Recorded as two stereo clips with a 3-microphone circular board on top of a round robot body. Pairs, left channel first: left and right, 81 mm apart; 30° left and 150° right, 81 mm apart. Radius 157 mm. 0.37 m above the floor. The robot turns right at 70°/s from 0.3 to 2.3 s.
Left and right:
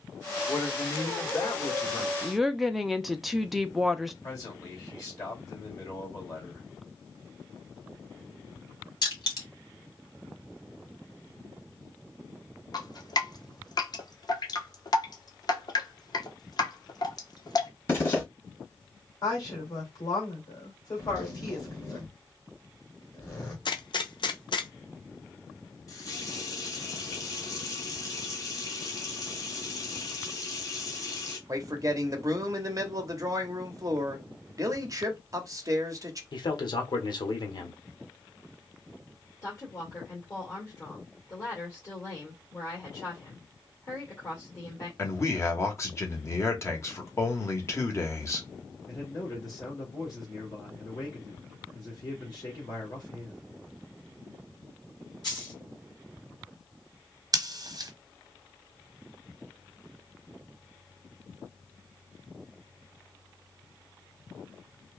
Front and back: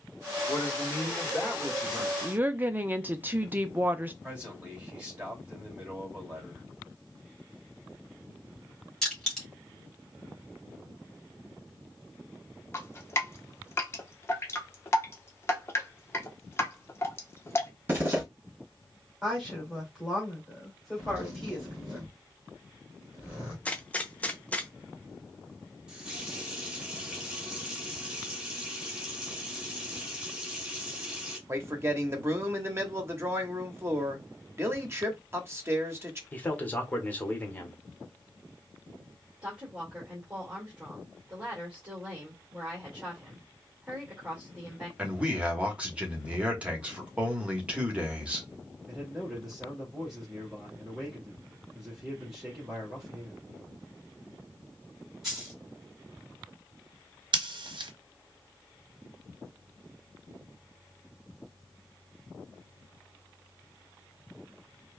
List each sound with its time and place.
0.5 s a man speaking: 15° left, 1.7 m; by 2.1 s 130° left, 1.7 m
2.2 s a woman speaking: 175° left, 0.8 m; by 4.1 s 175° right, 0.8 m
4.2 s a man speaking: 135° left, 2.5 m
9.0 s crushing: 115° left, 3 m
12.7 s dripping: 80° left, 1.1 m
17.9 s a zipper: 145° left, 2.5 m
19.2 s a woman speaking: 120° left, 2.5 m
21.0 s a zipper: 140° left, 2.5 m
23.6 s a gunshot: 100° left, 0.8 m
25.9 s a running tap: 130° left, 1.5 m
31.5 s a man speaking: 110° right, 1.2 m
36.3 s a man speaking: 100° left, 1.4 m
39.4 s a woman speaking: 140° left, 2 m
45.0 s a man speaking: 135° left, 1.6 m
48.9 s a man speaking: 125° left, 2.5 m
55.2 s a dropped coin: 125° left, 2.5 m
57.3 s scissors: 130° right, 0.9 m